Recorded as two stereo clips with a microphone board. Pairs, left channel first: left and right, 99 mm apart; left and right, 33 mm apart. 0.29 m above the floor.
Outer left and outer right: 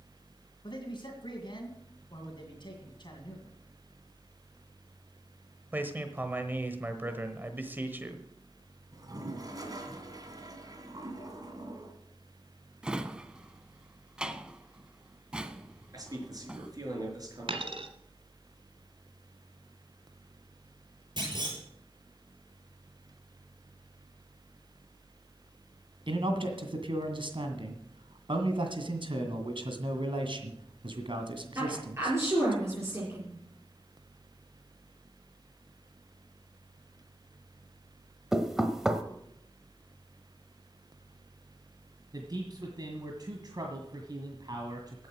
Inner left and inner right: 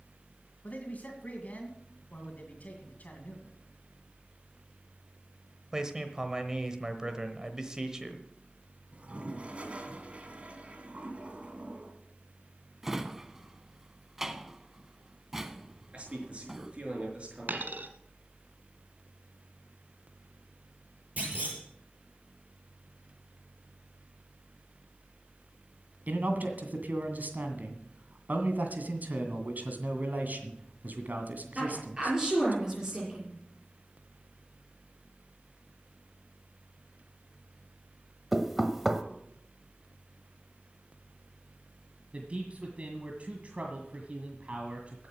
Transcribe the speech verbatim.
Will they be set free again, or would they be taken to Chattanooga? Place me upon my knees, my brethren, I beseech you. I speak the secret feeling of this coming. In an object of the pure understanding, only that is internal which has no relation as regards its existence. I, I'm sure I was mistaken. The deeps within were too troubled for healing power to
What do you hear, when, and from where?
0.6 s a man speaking: 50° left (ahead or behind), 2.5 m
5.7 s a man speaking: 20° right (ahead or behind), 1.1 m
8.9 s a toilet flushing: 40° right (ahead or behind), 1.9 m
12.8 s a drawer: 10° right (ahead or behind), 0.8 m
15.9 s a man speaking: 40° right (ahead or behind), 5.5 m
17.5 s a dropped coin: 70° right (ahead or behind), 1.3 m
21.2 s a clunk: 50° right (ahead or behind), 9 m
26.1 s a man speaking: 60° right (ahead or behind), 2 m
31.6 s a woman speaking: 25° right (ahead or behind), 7 m
38.3 s knocking: 5° right (ahead or behind), 1.1 m
42.1 s a man speaking: 45° right (ahead or behind), 1.6 m